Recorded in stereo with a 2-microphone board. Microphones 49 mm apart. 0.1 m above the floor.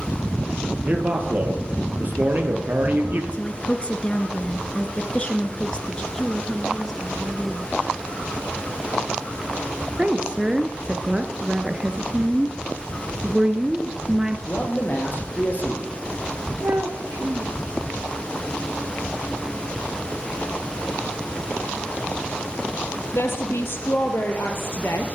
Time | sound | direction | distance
0.8 | a man speaking | 35° right (ahead or behind) | 3.5 m
3.3 | a woman speaking | 20° left (ahead or behind) | 1.3 m
6.1 | a woman speaking | 10° left (ahead or behind) | 1.3 m
10.0 | a woman speaking | 20° right (ahead or behind) | 1.4 m
14.5 | a man speaking | 40° left (ahead or behind) | 3.5 m
16.6 | a child speaking | 75° right (ahead or behind) | 4.5 m
23.1 | a woman speaking | 50° left (ahead or behind) | 2 m